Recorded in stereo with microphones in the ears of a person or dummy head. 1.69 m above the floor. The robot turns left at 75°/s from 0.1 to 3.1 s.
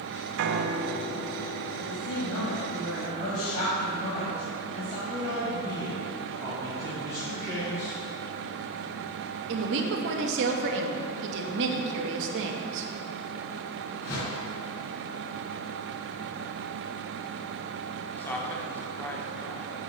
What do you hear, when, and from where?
0.4 s a piano: 110° right, 0.5 m; by 2.8 s 70° left, 0.5 m
1.8 s a woman speaking: 140° left, 2.5 m; by 5.0 s 40° left, 2.5 m
5.1 s a man speaking: 15° left (ahead or behind), 2 m
9.5 s a woman speaking: 65° right (ahead or behind), 0.9 m
14.0 s a whoosh: 50° left (ahead or behind), 3.5 m
18.1 s a man speaking: 10° left (ahead or behind), 1.1 m